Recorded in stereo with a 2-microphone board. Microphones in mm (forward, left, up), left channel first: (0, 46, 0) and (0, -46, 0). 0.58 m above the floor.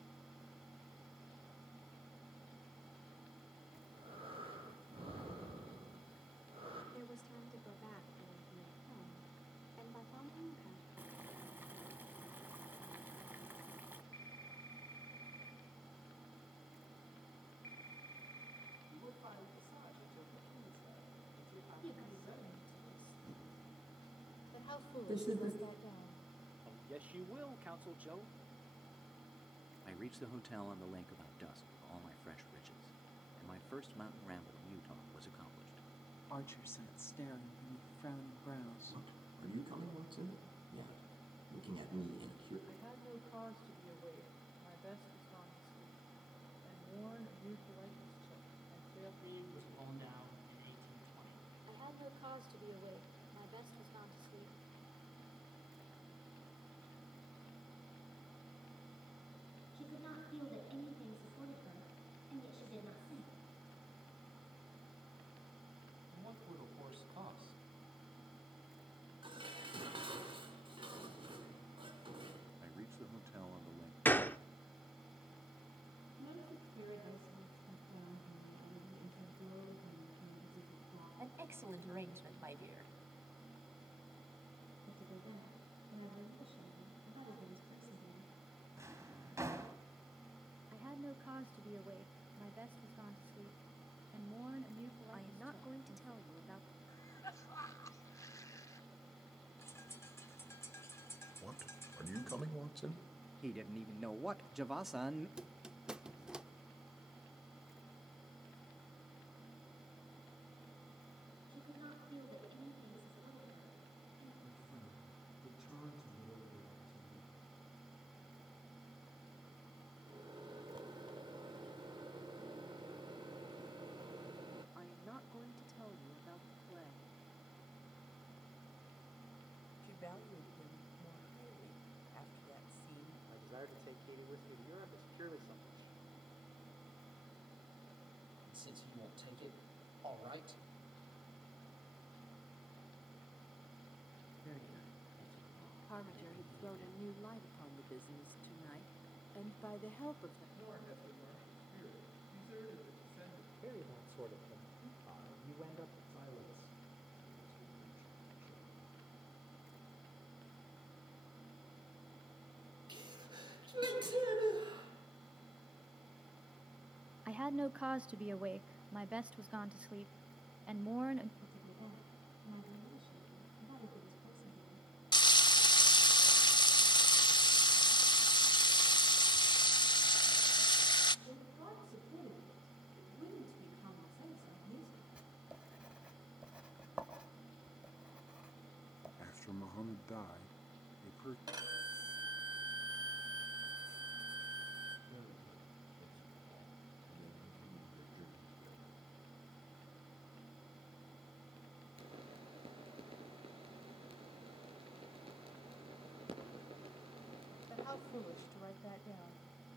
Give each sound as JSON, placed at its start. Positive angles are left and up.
{"t": 3.8, "sound": "breathing", "side_deg": -75, "distance_m": 7.0}
{"t": 6.9, "sound": "a woman speaking", "side_deg": 5, "distance_m": 1.9}
{"t": 11.0, "sound": "boiling", "side_deg": -25, "distance_m": 1.6}
{"t": 14.1, "sound": "a phone ringing", "side_deg": 20, "distance_m": 6.5}
{"t": 18.9, "sound": "a man speaking", "side_deg": -75, "distance_m": 6.0}
{"t": 21.8, "sound": "a woman speaking", "side_deg": 15, "distance_m": 8.0}
{"t": 23.2, "sound": "typing on a keyboard", "side_deg": -45, "distance_m": 7.0}
{"t": 24.5, "sound": "a woman speaking", "side_deg": 65, "distance_m": 2.5}
{"t": 26.6, "sound": "a man speaking", "side_deg": -15, "distance_m": 1.1}
{"t": 29.9, "sound": "a man speaking", "side_deg": 0, "distance_m": 0.8}
{"t": 36.3, "sound": "a woman speaking", "side_deg": 25, "distance_m": 1.2}
{"t": 38.9, "sound": "a man speaking", "side_deg": -65, "distance_m": 5.5}
{"t": 42.7, "sound": "a woman speaking", "side_deg": 0, "distance_m": 2.5}
{"t": 49.2, "sound": "a man speaking", "side_deg": -30, "distance_m": 5.5}
{"t": 51.7, "sound": "a woman speaking", "side_deg": -60, "distance_m": 2.5}
{"t": 59.7, "sound": "a woman speaking", "side_deg": -5, "distance_m": 7.0}
{"t": 66.1, "sound": "a man speaking", "side_deg": -80, "distance_m": 4.0}
{"t": 69.2, "sound": "dishes clattering", "side_deg": -65, "distance_m": 4.5}
{"t": 72.6, "sound": "a man speaking", "side_deg": -30, "distance_m": 1.1}
{"t": 74.0, "sound": "a gunshot", "side_deg": 20, "distance_m": 0.6}
{"t": 76.2, "sound": "a woman speaking", "side_deg": -70, "distance_m": 5.0}
{"t": 81.2, "sound": "a woman speaking", "side_deg": -25, "distance_m": 3.0}
{"t": 84.9, "sound": "a woman speaking", "side_deg": -80, "distance_m": 9.5}
{"t": 88.8, "sound": "a drawer", "side_deg": -35, "distance_m": 2.5}
{"t": 90.7, "sound": "a woman speaking", "side_deg": -20, "distance_m": 0.9}
{"t": 95.1, "sound": "a woman speaking", "side_deg": 0, "distance_m": 0.8}
{"t": 96.9, "sound": "a cough", "side_deg": 35, "distance_m": 1.6}
{"t": 99.6, "sound": "a bird", "side_deg": 30, "distance_m": 1.5}
{"t": 101.4, "sound": "a man speaking", "side_deg": 0, "distance_m": 1.9}
{"t": 103.4, "sound": "a man speaking", "side_deg": -5, "distance_m": 0.7}
{"t": 105.4, "sound": "a squeak", "side_deg": -10, "distance_m": 1.1}
{"t": 111.5, "sound": "a woman speaking", "side_deg": -65, "distance_m": 8.0}
{"t": 114.4, "sound": "a man speaking", "side_deg": -5, "distance_m": 6.0}
{"t": 120.1, "sound": "a microwave", "side_deg": -60, "distance_m": 1.5}
{"t": 124.8, "sound": "a woman speaking", "side_deg": 0, "distance_m": 1.3}
{"t": 129.8, "sound": "a woman speaking", "side_deg": 25, "distance_m": 2.5}
{"t": 133.3, "sound": "a man speaking", "side_deg": -50, "distance_m": 1.9}
{"t": 138.4, "sound": "a man speaking", "side_deg": -65, "distance_m": 3.5}
{"t": 144.4, "sound": "a man speaking", "side_deg": 10, "distance_m": 7.0}
{"t": 145.9, "sound": "a woman speaking", "side_deg": 20, "distance_m": 0.8}
{"t": 150.6, "sound": "a woman speaking", "side_deg": -20, "distance_m": 9.5}
{"t": 153.6, "sound": "a man speaking", "side_deg": -25, "distance_m": 1.8}
{"t": 156.1, "sound": "a man speaking", "side_deg": -25, "distance_m": 7.0}
{"t": 162.9, "sound": "a sneeze", "side_deg": -55, "distance_m": 9.5}
{"t": 167.2, "sound": "a woman speaking", "side_deg": -15, "distance_m": 0.6}
{"t": 171.4, "sound": "a woman speaking", "side_deg": -65, "distance_m": 4.5}
{"t": 175.1, "sound": "frying", "side_deg": 55, "distance_m": 0.6}
{"t": 181.2, "sound": "a woman speaking", "side_deg": -45, "distance_m": 9.5}
{"t": 185.2, "sound": "writing", "side_deg": -15, "distance_m": 2.0}
{"t": 189.2, "sound": "a man speaking", "side_deg": 30, "distance_m": 0.7}
{"t": 191.5, "sound": "a violin", "side_deg": -45, "distance_m": 3.5}
{"t": 195.1, "sound": "a man speaking", "side_deg": -55, "distance_m": 7.5}
{"t": 202.0, "sound": "a pop", "side_deg": -90, "distance_m": 5.0}
{"t": 207.7, "sound": "a woman speaking", "side_deg": 35, "distance_m": 2.0}